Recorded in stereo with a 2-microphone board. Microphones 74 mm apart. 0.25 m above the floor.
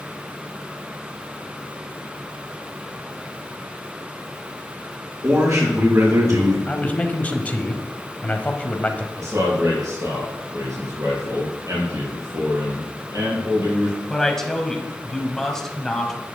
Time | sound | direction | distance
5.2 | a man speaking | 45° right (ahead or behind) | 5 m
6.7 | a man speaking | 20° left (ahead or behind) | 1.0 m
9.2 | a man speaking | 50° right (ahead or behind) | 4.5 m
14.1 | a woman speaking | 10° left (ahead or behind) | 1.4 m